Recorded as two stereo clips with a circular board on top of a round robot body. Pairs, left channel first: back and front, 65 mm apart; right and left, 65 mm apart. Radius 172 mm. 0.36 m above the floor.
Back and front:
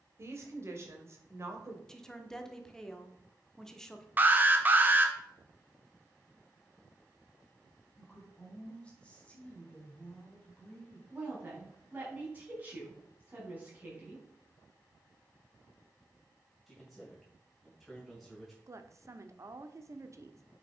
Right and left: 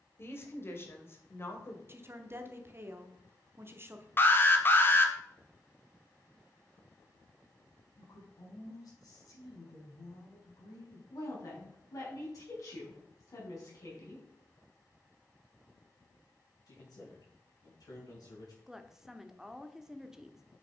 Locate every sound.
0.2 s a woman speaking: 45° right, 2.5 m
1.9 s a woman speaking: 100° left, 1.6 m
4.2 s an alarm: 50° right, 1.5 m
8.0 s a woman speaking: 105° right, 5.5 m
11.1 s a woman speaking: 65° right, 4.5 m
16.7 s a man speaking: 90° right, 5.5 m
18.7 s a woman speaking: 10° left, 1.2 m